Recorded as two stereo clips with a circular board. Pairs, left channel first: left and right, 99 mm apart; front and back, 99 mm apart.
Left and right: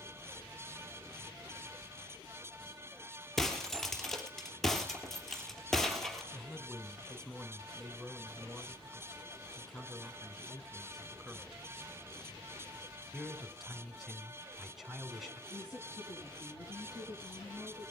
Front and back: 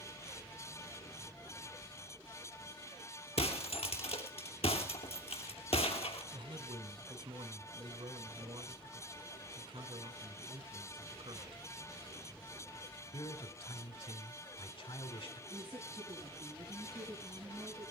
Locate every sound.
3.4 s breaking glass: 5° left, 2.5 m
6.3 s a man speaking: 175° left, 1.8 m
13.1 s a man speaking: 5° right, 2.5 m
15.5 s a woman speaking: 130° left, 8 m